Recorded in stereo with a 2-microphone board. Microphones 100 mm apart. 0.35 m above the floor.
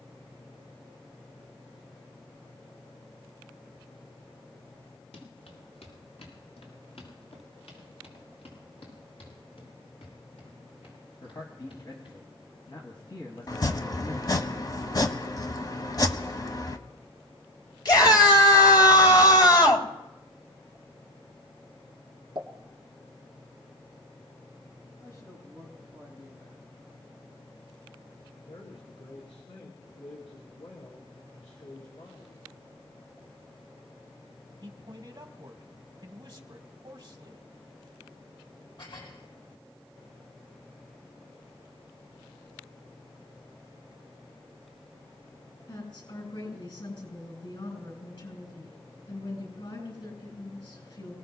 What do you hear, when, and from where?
5.1 s running footsteps: 80° left, 5.5 m; by 12.1 s 60° left (ahead or behind), 12 m
11.2 s a man speaking: 50° left (ahead or behind), 2 m
13.5 s chopping: 40° left (ahead or behind), 1.1 m
17.9 s a scream: 45° left (ahead or behind), 2.0 m
22.4 s a pop: 60° right (ahead or behind), 2.0 m
25.0 s a man speaking: 30° left (ahead or behind), 10 m
28.5 s a man speaking: 65° left (ahead or behind), 3.5 m
34.6 s a man speaking: 45° right (ahead or behind), 2 m
38.8 s dishes clattering: 60° left (ahead or behind), 8 m
45.7 s a woman speaking: 55° left (ahead or behind), 8 m